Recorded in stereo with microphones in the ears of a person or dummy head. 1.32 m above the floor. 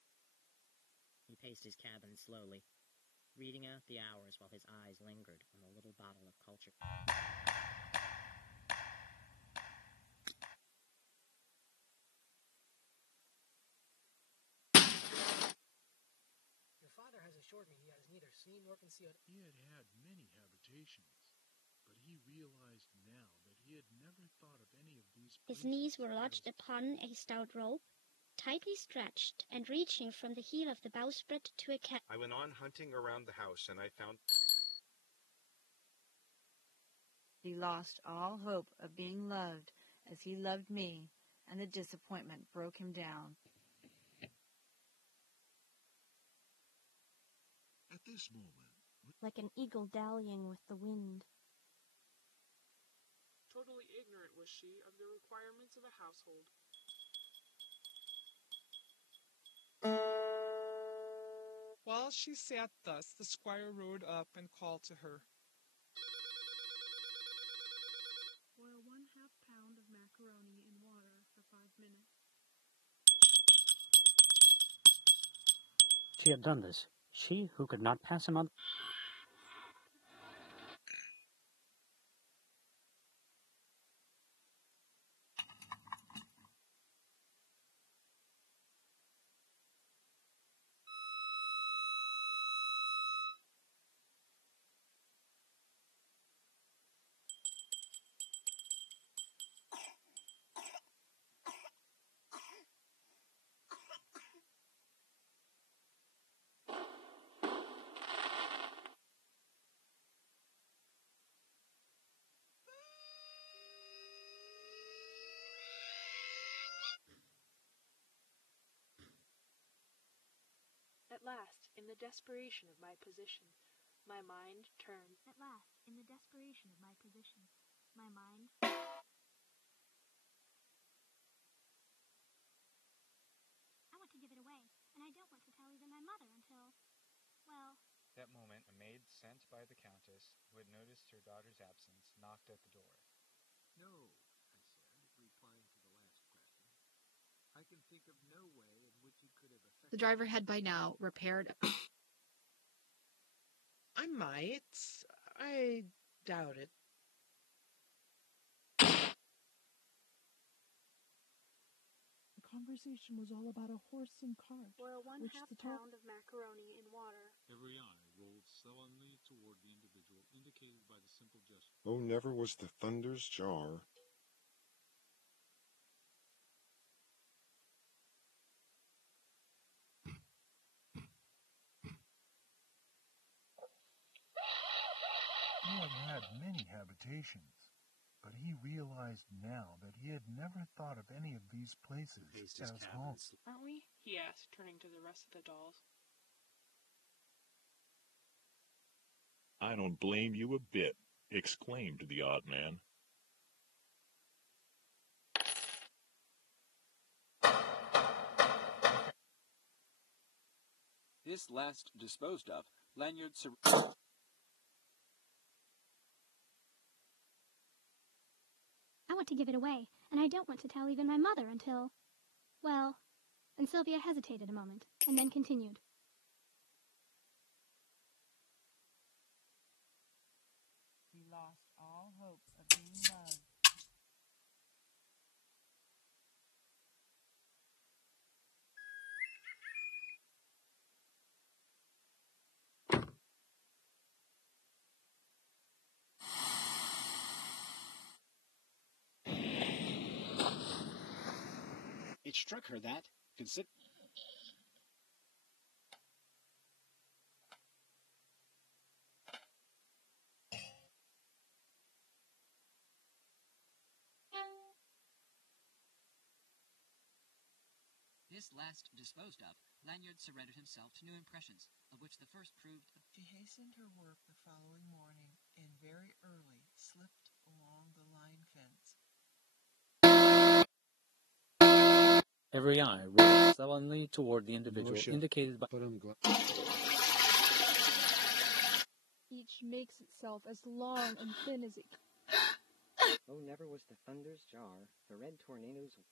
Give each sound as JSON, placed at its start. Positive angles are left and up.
{"t": 1.3, "sound": "a man speaking", "side_deg": 10}
{"t": 6.8, "sound": "a clap", "side_deg": 40}
{"t": 10.3, "sound": "breaking glass", "side_deg": -25}
{"t": 14.7, "sound": "breaking glass", "side_deg": 65}
{"t": 16.8, "sound": "a man speaking", "side_deg": 60}
{"t": 19.3, "sound": "a man speaking", "side_deg": 0}
{"t": 25.5, "sound": "a woman speaking", "side_deg": -45}
{"t": 32.1, "sound": "a man speaking", "side_deg": 85}
{"t": 34.3, "sound": "a bicycle bell", "side_deg": 75}
{"t": 37.4, "sound": "a woman speaking", "side_deg": -15}
{"t": 43.5, "sound": "a drawer", "side_deg": 35}
{"t": 47.9, "sound": "a man speaking", "side_deg": 45}
{"t": 49.2, "sound": "a woman speaking", "side_deg": 70}
{"t": 53.5, "sound": "a woman speaking", "side_deg": -75}
{"t": 56.7, "sound": "a bell", "side_deg": -65}
{"t": 59.8, "sound": "a guitar", "side_deg": 10}
{"t": 61.9, "sound": "a woman speaking", "side_deg": 50}
{"t": 66.0, "sound": "a ringtone", "side_deg": -25}
{"t": 68.6, "sound": "a woman speaking", "side_deg": -45}
{"t": 73.1, "sound": "a bell", "side_deg": -75}
{"t": 76.2, "sound": "a man speaking", "side_deg": -20}
{"t": 78.6, "sound": "breathing", "side_deg": -10}
{"t": 80.9, "sound": "a rattle", "side_deg": 25}
{"t": 85.4, "sound": "a rattle", "side_deg": 15}
{"t": 90.9, "sound": "a violin", "side_deg": -20}
{"t": 97.3, "sound": "a bell", "side_deg": -50}
{"t": 99.7, "sound": "a cough", "side_deg": 55}
{"t": 106.7, "sound": "a pop", "side_deg": -25}
{"t": 112.7, "sound": "a scream", "side_deg": 40}
{"t": 117.1, "sound": "knocking", "side_deg": -70}
{"t": 121.1, "sound": "a woman speaking", "side_deg": 5}
{"t": 125.3, "sound": "a woman speaking", "side_deg": 10}
{"t": 128.6, "sound": "a snare drum", "side_deg": 10}
{"t": 133.9, "sound": "a woman speaking", "side_deg": 0}
{"t": 138.2, "sound": "a man speaking", "side_deg": 0}
{"t": 143.8, "sound": "a man speaking", "side_deg": 20}
{"t": 149.9, "sound": "a woman speaking", "side_deg": -65}
{"t": 151.6, "sound": "a snare drum", "side_deg": 30}
{"t": 154.0, "sound": "a woman speaking", "side_deg": 40}
{"t": 158.8, "sound": "an explosion", "side_deg": 30}
{"t": 162.4, "sound": "a woman speaking", "side_deg": 40}
{"t": 164.8, "sound": "a woman speaking", "side_deg": -20}
{"t": 167.5, "sound": "a man speaking", "side_deg": -25}
{"t": 171.8, "sound": "a man speaking", "side_deg": 35}
{"t": 174.0, "sound": "a cowbell", "side_deg": -5}
{"t": 180.1, "sound": "a thud", "side_deg": -45}
{"t": 183.6, "sound": "a scream", "side_deg": -30}
{"t": 185.6, "sound": "a man speaking", "side_deg": -15}
{"t": 192.2, "sound": "a man speaking", "side_deg": -75}
{"t": 193.5, "sound": "a woman speaking", "side_deg": 40}
{"t": 199.6, "sound": "a man speaking", "side_deg": -40}
{"t": 205.3, "sound": "a dropped coin", "side_deg": 10}
{"t": 207.4, "sound": "hammering", "side_deg": 65}
{"t": 211.2, "sound": "a man speaking", "side_deg": 30}
{"t": 213.7, "sound": "a door slam", "side_deg": -25}
{"t": 219.1, "sound": "a woman speaking", "side_deg": -80}
{"t": 225.0, "sound": "a dropped coin", "side_deg": 45}
{"t": 231.1, "sound": "a woman speaking", "side_deg": 40}
{"t": 232.5, "sound": "a splash", "side_deg": 55}
{"t": 238.8, "sound": "a bird", "side_deg": 55}
{"t": 242.9, "sound": "a door slam", "side_deg": 15}
{"t": 246.2, "sound": "frying", "side_deg": 20}
{"t": 249.3, "sound": "footsteps", "side_deg": 20}
{"t": 252.2, "sound": "a man speaking", "side_deg": 25}
{"t": 253.8, "sound": "a squeak", "side_deg": -65}
{"t": 255.9, "sound": "a drawer", "side_deg": 0}
{"t": 260.5, "sound": "a clunk", "side_deg": 50}
{"t": 264.3, "sound": "a violin", "side_deg": -25}
{"t": 268.3, "sound": "a man speaking", "side_deg": -60}
{"t": 273.1, "sound": "a woman speaking", "side_deg": 70}
{"t": 280.0, "sound": "an alarm", "side_deg": -20}
{"t": 282.5, "sound": "a man speaking", "side_deg": -25}
{"t": 284.7, "sound": "a man speaking", "side_deg": -50}
{"t": 286.2, "sound": "a toilet flushing", "side_deg": 20}
{"t": 289.3, "sound": "a woman speaking", "side_deg": -20}
{"t": 291.0, "sound": "crying", "side_deg": 25}
{"t": 293.3, "sound": "a man speaking", "side_deg": -10}